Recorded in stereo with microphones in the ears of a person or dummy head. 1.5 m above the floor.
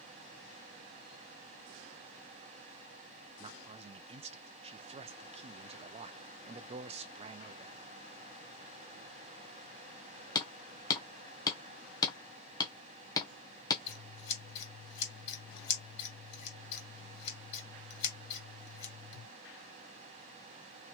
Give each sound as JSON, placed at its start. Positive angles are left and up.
{"t": 3.4, "sound": "a man speaking", "side_deg": -30, "distance_m": 0.5}
{"t": 10.3, "sound": "hammering", "side_deg": 25, "distance_m": 0.7}
{"t": 13.9, "sound": "scissors", "side_deg": 70, "distance_m": 2.5}